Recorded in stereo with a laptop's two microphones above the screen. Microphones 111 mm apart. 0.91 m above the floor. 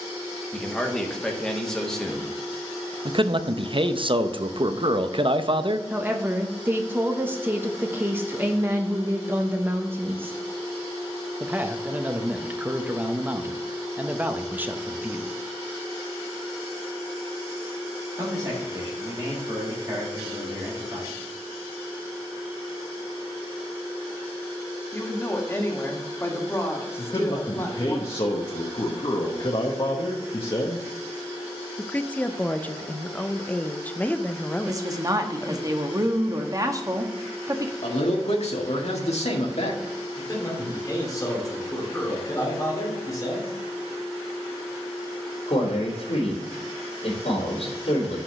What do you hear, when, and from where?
0.5 s a man speaking: 5° left (ahead or behind), 1.0 m
3.0 s a man speaking: 50° right (ahead or behind), 0.6 m
5.9 s a woman speaking: 20° right (ahead or behind), 1.0 m
11.4 s a man speaking: 15° right (ahead or behind), 0.8 m
18.2 s a man speaking: 30° right (ahead or behind), 2.5 m
24.9 s a woman speaking: 25° left (ahead or behind), 1.7 m
27.0 s a man speaking: 50° left (ahead or behind), 1.0 m
31.8 s a woman speaking: 15° left (ahead or behind), 0.5 m
34.7 s a woman speaking: 30° right (ahead or behind), 1.2 m
37.8 s a man speaking: 75° left (ahead or behind), 1.6 m
40.2 s a man speaking: 30° left (ahead or behind), 2.5 m
45.5 s a man speaking: 75° left (ahead or behind), 3 m